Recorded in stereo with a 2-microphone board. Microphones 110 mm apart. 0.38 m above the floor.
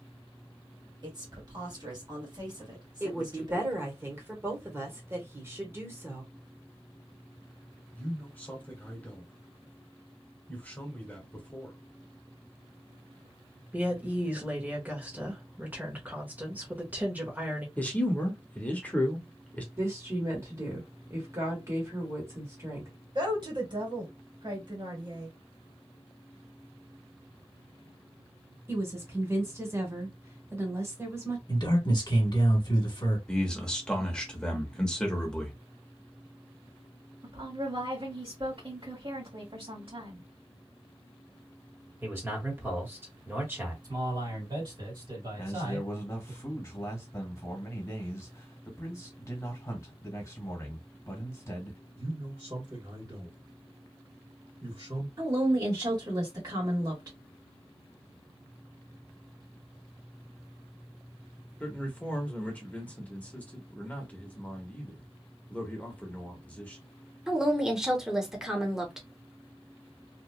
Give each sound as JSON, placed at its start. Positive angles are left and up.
{"t": 1.0, "sound": "a woman speaking", "side_deg": -40, "distance_m": 1.5}
{"t": 3.0, "sound": "a woman speaking", "side_deg": -25, "distance_m": 1.2}
{"t": 8.0, "sound": "a man speaking", "side_deg": 15, "distance_m": 1.3}
{"t": 13.7, "sound": "a woman speaking", "side_deg": -15, "distance_m": 0.9}
{"t": 17.8, "sound": "a man speaking", "side_deg": 15, "distance_m": 0.8}
{"t": 19.8, "sound": "a woman speaking", "side_deg": -30, "distance_m": 1.4}
{"t": 23.1, "sound": "a woman speaking", "side_deg": -50, "distance_m": 1.9}
{"t": 28.7, "sound": "a woman speaking", "side_deg": -25, "distance_m": 1.2}
{"t": 31.5, "sound": "a man speaking", "side_deg": 40, "distance_m": 1.3}
{"t": 33.3, "sound": "a man speaking", "side_deg": 5, "distance_m": 1.0}
{"t": 37.2, "sound": "a woman speaking", "side_deg": -55, "distance_m": 1.4}
{"t": 42.0, "sound": "a man speaking", "side_deg": -20, "distance_m": 1.3}
{"t": 43.8, "sound": "a man speaking", "side_deg": -45, "distance_m": 2.0}
{"t": 45.4, "sound": "a man speaking", "side_deg": 25, "distance_m": 1.4}
{"t": 52.0, "sound": "a man speaking", "side_deg": -40, "distance_m": 1.3}
{"t": 55.2, "sound": "a woman speaking", "side_deg": -40, "distance_m": 1.4}
{"t": 61.6, "sound": "a man speaking", "side_deg": 10, "distance_m": 1.0}
{"t": 67.3, "sound": "a woman speaking", "side_deg": -5, "distance_m": 0.8}